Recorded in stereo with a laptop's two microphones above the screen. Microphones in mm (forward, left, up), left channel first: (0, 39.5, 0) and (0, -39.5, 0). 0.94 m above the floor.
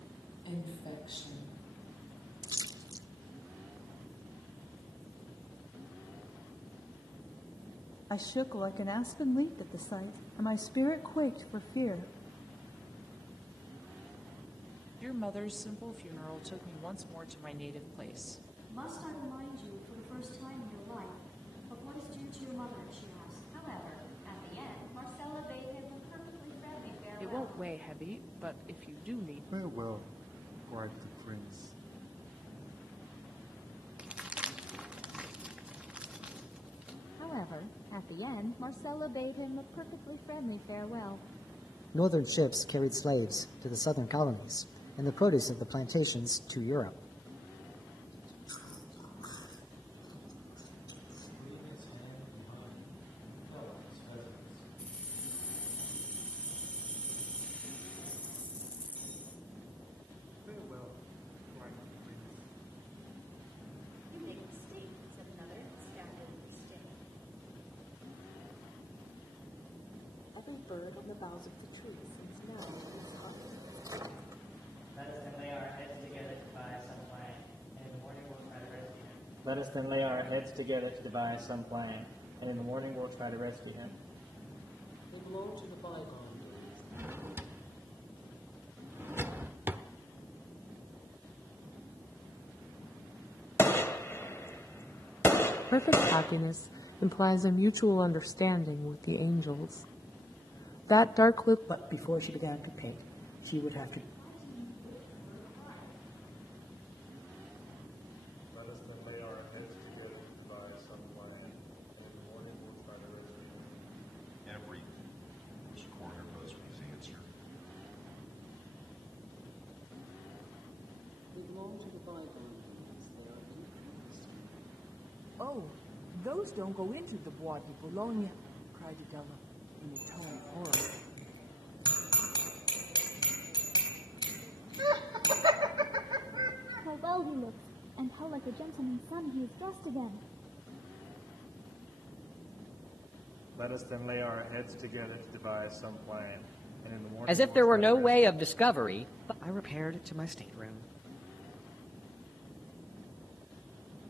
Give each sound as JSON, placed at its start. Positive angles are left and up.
{"t": 0.5, "sound": "a woman speaking", "side_deg": 80, "distance_m": 6.5}
{"t": 2.4, "sound": "a splash", "side_deg": -55, "distance_m": 0.8}
{"t": 8.1, "sound": "a woman speaking", "side_deg": 55, "distance_m": 1.3}
{"t": 15.0, "sound": "a woman speaking", "side_deg": 0, "distance_m": 1.6}
{"t": 18.7, "sound": "a woman speaking", "side_deg": -5, "distance_m": 9.5}
{"t": 23.5, "sound": "a woman speaking", "side_deg": 20, "distance_m": 7.0}
{"t": 27.2, "sound": "a woman speaking", "side_deg": -15, "distance_m": 0.6}
{"t": 29.5, "sound": "a man speaking", "side_deg": -55, "distance_m": 1.6}
{"t": 34.0, "sound": "crumpling", "side_deg": -15, "distance_m": 1.8}
{"t": 37.2, "sound": "a woman speaking", "side_deg": 50, "distance_m": 0.7}
{"t": 41.9, "sound": "a man speaking", "side_deg": 50, "distance_m": 0.7}
{"t": 48.1, "sound": "chewing", "side_deg": 60, "distance_m": 3.5}
{"t": 51.4, "sound": "a man speaking", "side_deg": 85, "distance_m": 7.5}
{"t": 54.8, "sound": "keys jangling", "side_deg": 15, "distance_m": 1.8}
{"t": 60.5, "sound": "a man speaking", "side_deg": -20, "distance_m": 4.0}
{"t": 64.1, "sound": "a woman speaking", "side_deg": -25, "distance_m": 5.0}
{"t": 70.3, "sound": "a woman speaking", "side_deg": 65, "distance_m": 2.5}
{"t": 72.6, "sound": "a drawer", "side_deg": -45, "distance_m": 2.5}
{"t": 75.0, "sound": "a man speaking", "side_deg": 15, "distance_m": 5.0}
{"t": 79.5, "sound": "a man speaking", "side_deg": -55, "distance_m": 1.6}
{"t": 85.1, "sound": "a woman speaking", "side_deg": 80, "distance_m": 3.5}
{"t": 86.9, "sound": "a drawer", "side_deg": -30, "distance_m": 1.2}
{"t": 93.6, "sound": "a gunshot", "side_deg": 30, "distance_m": 2.5}
{"t": 95.7, "sound": "a woman speaking", "side_deg": 50, "distance_m": 0.6}
{"t": 101.7, "sound": "a man speaking", "side_deg": 45, "distance_m": 1.5}
{"t": 104.1, "sound": "a woman speaking", "side_deg": 40, "distance_m": 9.0}
{"t": 108.5, "sound": "a man speaking", "side_deg": 55, "distance_m": 5.0}
{"t": 114.5, "sound": "a man speaking", "side_deg": 0, "distance_m": 6.0}
{"t": 121.3, "sound": "a woman speaking", "side_deg": -70, "distance_m": 2.5}
{"t": 125.4, "sound": "a woman speaking", "side_deg": -35, "distance_m": 0.8}
{"t": 130.0, "sound": "a bicycle bell", "side_deg": 65, "distance_m": 4.5}
{"t": 134.8, "sound": "laughter", "side_deg": -75, "distance_m": 1.9}
{"t": 136.8, "sound": "a woman speaking", "side_deg": -55, "distance_m": 0.6}
{"t": 143.6, "sound": "a man speaking", "side_deg": -40, "distance_m": 2.5}
{"t": 147.3, "sound": "a man speaking", "side_deg": 20, "distance_m": 0.6}
{"t": 149.4, "sound": "a man speaking", "side_deg": -5, "distance_m": 0.7}